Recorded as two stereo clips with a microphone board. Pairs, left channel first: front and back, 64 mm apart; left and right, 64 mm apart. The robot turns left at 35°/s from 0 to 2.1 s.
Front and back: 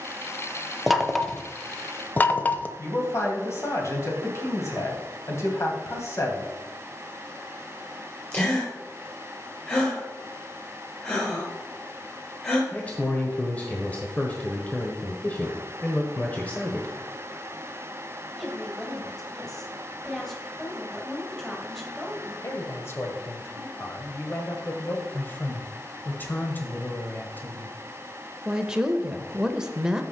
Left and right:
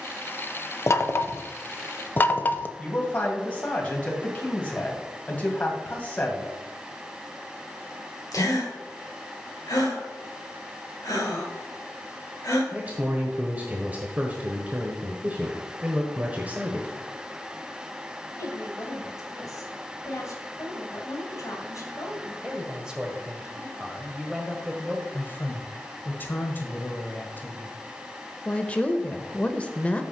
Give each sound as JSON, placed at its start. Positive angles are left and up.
{"t": 0.9, "sound": "knocking", "azimuth_deg": 90, "distance_m": 0.7}
{"t": 2.8, "sound": "a man speaking", "azimuth_deg": 30, "distance_m": 2.5}
{"t": 8.3, "sound": "a gasp", "azimuth_deg": 65, "distance_m": 4.5}
{"t": 12.7, "sound": "a man speaking", "azimuth_deg": -45, "distance_m": 1.3}
{"t": 18.4, "sound": "a woman speaking", "azimuth_deg": 80, "distance_m": 2.5}
{"t": 22.4, "sound": "a man speaking", "azimuth_deg": -15, "distance_m": 1.8}
{"t": 25.1, "sound": "a man speaking", "azimuth_deg": 45, "distance_m": 1.2}
{"t": 28.4, "sound": "a woman speaking", "azimuth_deg": 115, "distance_m": 0.9}